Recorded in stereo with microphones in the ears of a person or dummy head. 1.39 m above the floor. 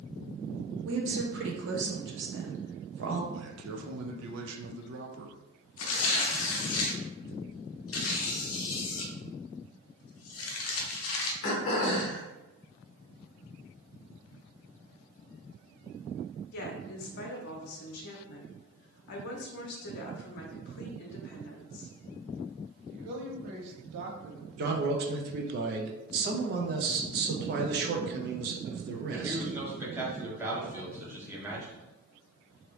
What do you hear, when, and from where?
0.8 s a woman speaking: 65° right (ahead or behind), 0.8 m
3.3 s a man speaking: 80° right, 0.6 m
5.8 s tearing paper: 70° left (ahead or behind), 0.6 m
11.4 s throat clearing: 45° left (ahead or behind), 0.9 m
16.5 s a woman speaking: 60° left (ahead or behind), 0.7 m
22.9 s a man speaking: 60° right (ahead or behind), 0.8 m
24.6 s a man speaking: 50° right (ahead or behind), 0.5 m
29.1 s a man speaking: 10° right (ahead or behind), 0.9 m